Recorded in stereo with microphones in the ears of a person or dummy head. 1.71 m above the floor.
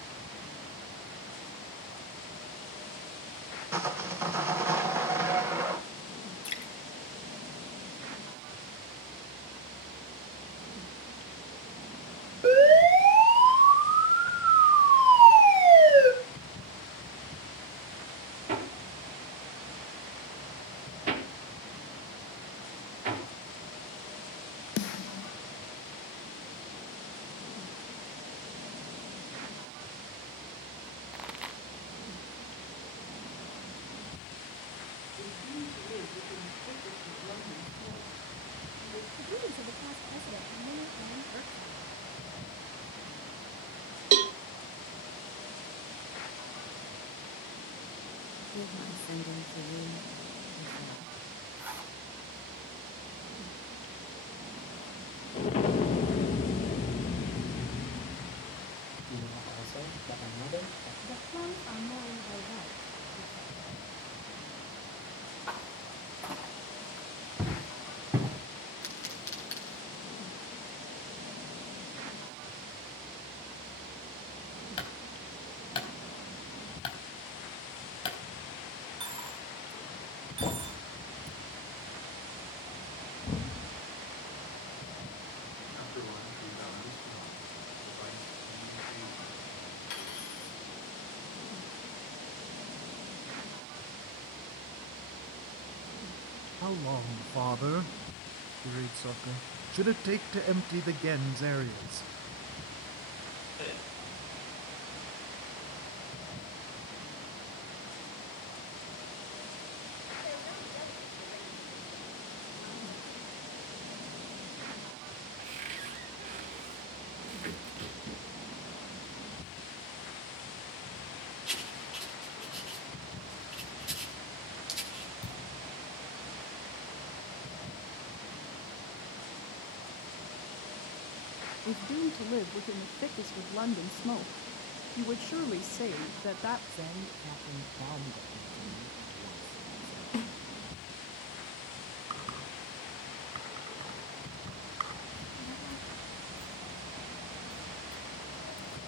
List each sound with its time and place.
3.7 s sawing: 15° right (ahead or behind), 2 m
6.5 s dripping: 30° left (ahead or behind), 2.5 m
12.4 s a siren: 40° right (ahead or behind), 6 m; by 16.1 s 30° right (ahead or behind), 3.5 m
18.5 s hammering: 40° right (ahead or behind), 4.5 m
24.8 s a snare drum: 70° left (ahead or behind), 0.5 m
31.1 s a pop: 5° right (ahead or behind), 0.6 m
35.2 s a woman speaking: 45° left (ahead or behind), 4.5 m
39.2 s a woman speaking: 55° right (ahead or behind), 1.8 m
44.1 s a cowbell: 40° right (ahead or behind), 0.8 m
48.4 s a woman speaking: 75° left (ahead or behind), 1.3 m
51.6 s a zipper: 15° right (ahead or behind), 4 m
55.3 s an explosion: 35° left (ahead or behind), 1.2 m
59.1 s a man speaking: 30° left (ahead or behind), 4 m
61.0 s a woman speaking: 15° left (ahead or behind), 2 m
65.5 s footsteps: 5° left (ahead or behind), 6.5 m; by 68.4 s 15° right (ahead or behind), 7 m
68.8 s a pop: 15° left (ahead or behind), 7.5 m
74.8 s a clunk: 25° left (ahead or behind), 4 m
79.0 s a dropped coin: 25° right (ahead or behind), 2 m
80.4 s a thud: 25° left (ahead or behind), 1.1 m
85.7 s a man speaking: 70° left (ahead or behind), 8 m
89.9 s cutlery clinking: 50° left (ahead or behind), 4 m
96.6 s a man speaking: 70° right (ahead or behind), 0.7 m
103.5 s a man speaking: 40° left (ahead or behind), 8 m
110.2 s a woman speaking: 70° left (ahead or behind), 3.5 m
115.4 s a cupboard door: 40° right (ahead or behind), 0.9 m
121.5 s writing: 5° right (ahead or behind), 4 m
125.2 s a thud: 40° left (ahead or behind), 6 m
131.7 s a woman speaking: 65° left (ahead or behind), 0.7 m
136.7 s a man speaking: 40° right (ahead or behind), 0.7 m
140.1 s a snare drum: 35° left (ahead or behind), 1.2 m
142.1 s typing on a keyboard: 25° right (ahead or behind), 4 m
145.2 s a child speaking: 65° left (ahead or behind), 1.7 m